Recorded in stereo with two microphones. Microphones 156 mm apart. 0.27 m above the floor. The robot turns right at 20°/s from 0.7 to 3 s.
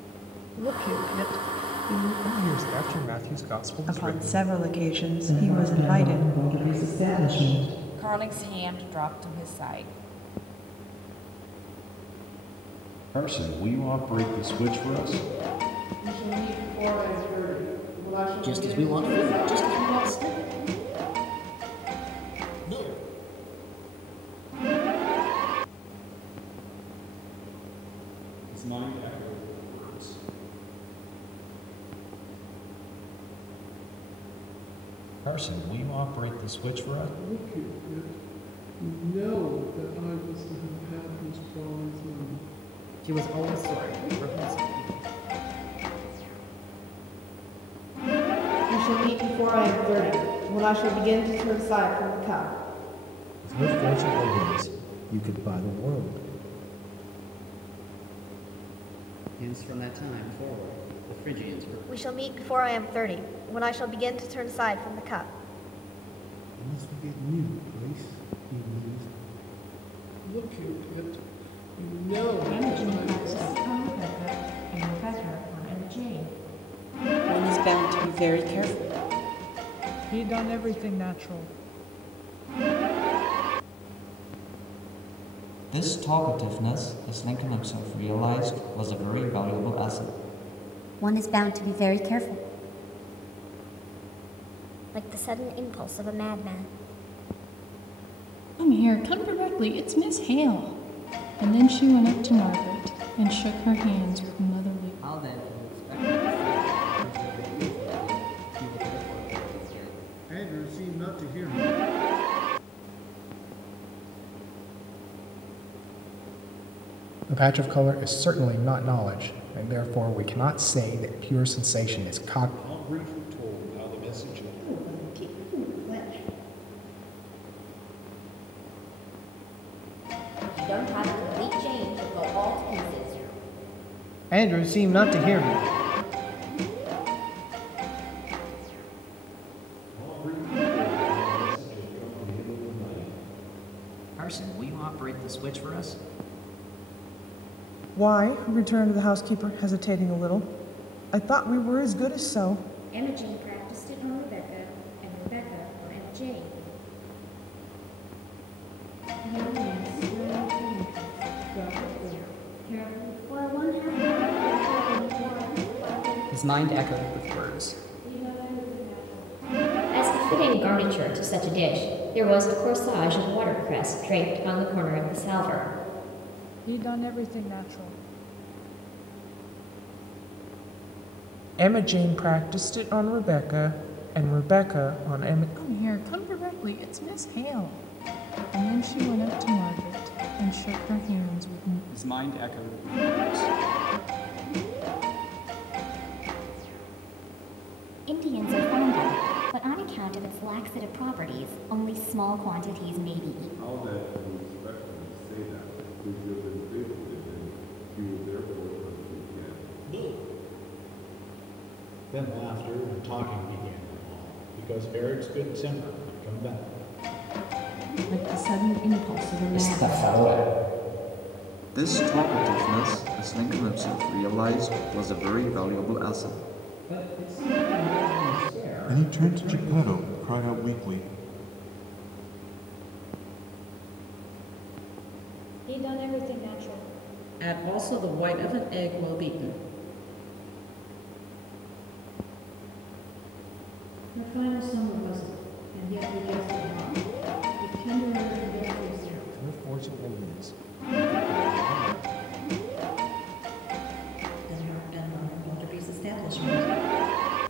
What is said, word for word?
Looking at in years after Matthew's Gospel was Upon written, several occasions, he was invited. Carling's hand dropped to his side. Carson, will you operate the switch for us? Just as we want food, just as we want sleep. No. His mind echoed the words. Carson, will you operate the switch for us? Look at it. You know that I was to have had his prize money. She was always sorry for his. You shall eat before I am thirty, when I shall begin to turn aside from the cup. With no fortune or wins, you could buy the world. Hence, from that time forward, the Phrygians were. We shall meet before I am thirty, when I shall begin to turn aside from the cup. You must forget new place, you means. Look at it. You know managing has a co-worker and a better on a Jane. One is bound to be very careful. He had done everything natural. This talkativeness, as Lincoln himself realized, was a very valuable asset. One is bound to be very careful. Like the sudden impulse of a madman. Come here, come directly, it's Miss Hale. And then she went up to Margaret and shook her hands with motherly. How then can you expect Andrew seemed not to hear me. The patch of color is certainly not knowledge, and therefore we cannot say that pure sensation is cognitive. How briefly told how the message You don't have a complete change to go all to pieces. Andrew seemed not to hear me. Carson, will you operate the switch for us? Why? returned the housekeeper, hesitating a little. I thought we were as good as so. Emma Jane practiced it on Rebecca, and Rebecca on Emma Jane. His mind echoed with words. As befitting garniture to such a dish, there was a corsage of watercress draped on the corner of the salver. He'd done everything natural. Emma Jane practiced it on Rebecca, and Rebecca on Emma. Come here, come directly, it's Miss Hale. And then she went up to Margaret and shook her hands with me. His mind echoed with words. Indians are fond of it, but on account of its laxative properties, only small quantities may be eaten. How that you especially say that, because you have been faithful to him, you will therefore trust him again. No. Then laughter and talking began to fall, because Eric's good temper had come back. Like the sudden impulse of a madman. This talkativeness, as Lincoln himself realized, was a very valuable asset. And he turned to Geppetto and cried out weakly. He'd done everything natural. Add also the white of an egg well beaten. The final summer wasn't, and yet we guessed it not. With tender and industrious there. Her fortune will lose. Then her and her daughter's establishment.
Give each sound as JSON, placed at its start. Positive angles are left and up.
{"t": 0.6, "sound": "a woman speaking", "side_deg": -10, "distance_m": 0.9}
{"t": 2.2, "sound": "a man speaking", "side_deg": -15, "distance_m": 1.6}
{"t": 3.9, "sound": "a woman speaking", "side_deg": -5, "distance_m": 1.8}
{"t": 5.3, "sound": "a woman speaking", "side_deg": -40, "distance_m": 5.0}
{"t": 8.0, "sound": "a woman speaking", "side_deg": -30, "distance_m": 1.2}
{"t": 13.1, "sound": "a man speaking", "side_deg": 35, "distance_m": 1.6}
{"t": 16.0, "sound": "a woman speaking", "side_deg": -70, "distance_m": 8.0}
{"t": 18.4, "sound": "a man speaking", "side_deg": -40, "distance_m": 3.0}
{"t": 22.6, "sound": "a man speaking", "side_deg": 45, "distance_m": 1.9}
{"t": 28.5, "sound": "a man speaking", "side_deg": -60, "distance_m": 7.0}
{"t": 35.2, "sound": "a man speaking", "side_deg": 40, "distance_m": 1.5}
{"t": 37.2, "sound": "a woman speaking", "side_deg": -5, "distance_m": 4.0}
{"t": 43.0, "sound": "a man speaking", "side_deg": -25, "distance_m": 4.0}
{"t": 48.7, "sound": "a woman speaking", "side_deg": -50, "distance_m": 6.5}
{"t": 53.4, "sound": "a man speaking", "side_deg": -20, "distance_m": 1.6}
{"t": 59.4, "sound": "a man speaking", "side_deg": -60, "distance_m": 4.0}
{"t": 61.9, "sound": "a woman speaking", "side_deg": 5, "distance_m": 1.0}
{"t": 66.6, "sound": "a man speaking", "side_deg": -60, "distance_m": 4.0}
{"t": 70.2, "sound": "a woman speaking", "side_deg": 35, "distance_m": 3.0}
{"t": 72.5, "sound": "a woman speaking", "side_deg": 0, "distance_m": 3.0}
{"t": 77.3, "sound": "a woman speaking", "side_deg": 45, "distance_m": 1.2}
{"t": 80.1, "sound": "a woman speaking", "side_deg": -5, "distance_m": 0.9}
{"t": 85.7, "sound": "a man speaking", "side_deg": 40, "distance_m": 2.5}
{"t": 91.0, "sound": "a woman speaking", "side_deg": 20, "distance_m": 1.3}
{"t": 94.9, "sound": "a woman speaking", "side_deg": -10, "distance_m": 0.9}
{"t": 98.6, "sound": "a woman speaking", "side_deg": 40, "distance_m": 1.1}
{"t": 105.0, "sound": "a man speaking", "side_deg": -35, "distance_m": 2.5}
{"t": 110.3, "sound": "a man speaking", "side_deg": -5, "distance_m": 4.0}
{"t": 117.3, "sound": "a man speaking", "side_deg": -30, "distance_m": 1.1}
{"t": 122.6, "sound": "a man speaking", "side_deg": -65, "distance_m": 5.0}
{"t": 124.6, "sound": "a woman speaking", "side_deg": -60, "distance_m": 7.0}
{"t": 130.4, "sound": "a woman speaking", "side_deg": -50, "distance_m": 7.0}
{"t": 134.3, "sound": "a man speaking", "side_deg": 10, "distance_m": 1.1}
{"t": 139.9, "sound": "a man speaking", "side_deg": 20, "distance_m": 5.0}
{"t": 144.2, "sound": "a man speaking", "side_deg": 0, "distance_m": 2.5}
{"t": 148.0, "sound": "a woman speaking", "side_deg": 25, "distance_m": 0.9}
{"t": 152.9, "sound": "a woman speaking", "side_deg": -50, "distance_m": 4.5}
{"t": 159.2, "sound": "a woman speaking", "side_deg": -5, "distance_m": 5.0}
{"t": 163.3, "sound": "a woman speaking", "side_deg": 15, "distance_m": 6.5}
{"t": 166.3, "sound": "a man speaking", "side_deg": -25, "distance_m": 1.5}
{"t": 168.0, "sound": "a woman speaking", "side_deg": -30, "distance_m": 7.5}
{"t": 169.9, "sound": "a woman speaking", "side_deg": -65, "distance_m": 6.0}
{"t": 176.7, "sound": "a woman speaking", "side_deg": 20, "distance_m": 1.1}
{"t": 181.6, "sound": "a woman speaking", "side_deg": -25, "distance_m": 0.9}
{"t": 185.6, "sound": "a woman speaking", "side_deg": 20, "distance_m": 0.9}
{"t": 191.9, "sound": "a man speaking", "side_deg": 30, "distance_m": 1.7}
{"t": 198.1, "sound": "a woman speaking", "side_deg": -50, "distance_m": 1.9}
{"t": 203.6, "sound": "a man speaking", "side_deg": -30, "distance_m": 4.0}
{"t": 209.9, "sound": "a man speaking", "side_deg": -50, "distance_m": 5.5}
{"t": 212.1, "sound": "a man speaking", "side_deg": -25, "distance_m": 5.5}
{"t": 218.1, "sound": "a woman speaking", "side_deg": 0, "distance_m": 2.0}
{"t": 219.5, "sound": "a man speaking", "side_deg": -80, "distance_m": 6.5}
{"t": 221.8, "sound": "a man speaking", "side_deg": -20, "distance_m": 2.5}
{"t": 226.9, "sound": "a man speaking", "side_deg": -65, "distance_m": 4.5}
{"t": 228.9, "sound": "a man speaking", "side_deg": -30, "distance_m": 1.6}
{"t": 235.7, "sound": "a woman speaking", "side_deg": 25, "distance_m": 6.0}
{"t": 237.4, "sound": "a woman speaking", "side_deg": -70, "distance_m": 2.5}
{"t": 244.2, "sound": "a woman speaking", "side_deg": -60, "distance_m": 4.0}
{"t": 249.3, "sound": "a man speaking", "side_deg": -25, "distance_m": 1.4}
{"t": 254.5, "sound": "a woman speaking", "side_deg": -65, "distance_m": 6.0}